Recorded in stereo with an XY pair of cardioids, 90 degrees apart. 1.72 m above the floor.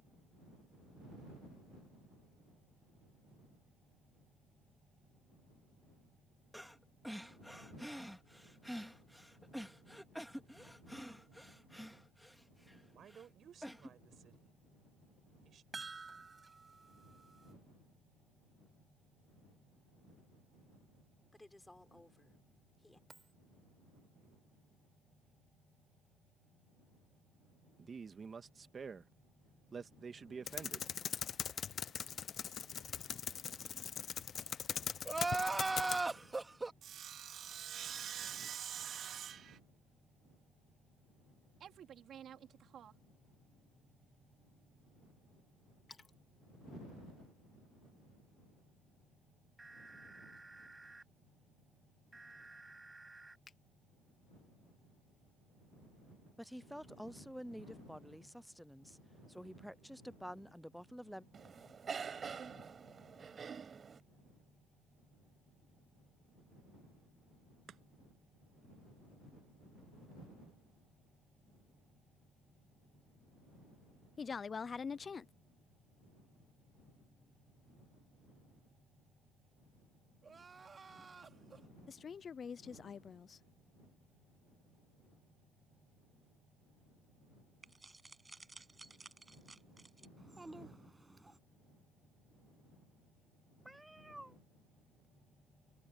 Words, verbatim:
Why don't you supply the city? But it is all over. He... These we must spare, lest they should be offended. Everybody ran out into the hall. But he felt also in need of bodily sustenance, so he purchased a bun and a bottle of lemon. He jolly well hadn't a chance. The stranger raised his eyebrows.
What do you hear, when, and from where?
6.5 s breathing: straight ahead
12.9 s a woman speaking: 60° right
15.7 s a chime: 30° right
21.3 s a woman speaking: 15° left
23.1 s a dropped coin: 30° right
27.8 s a man speaking: 40° right
30.5 s typing on a keyboard: 60° left
35.0 s crying: 20° right
36.8 s sawing: 65° right
41.6 s a woman speaking: 65° right
45.9 s a splash: 35° left
49.6 s an alarm: 15° right
53.5 s a finger snap: 50° left
56.4 s a woman speaking: straight ahead
61.3 s a cough: 45° right
67.7 s chopping: 65° right
74.2 s a woman speaking: 40° left
80.2 s crying: 35° right
81.9 s a woman speaking: 50° left
87.6 s keys jangling: 20° right
90.2 s a child speaking: 10° right
93.7 s a cat meowing: 5° right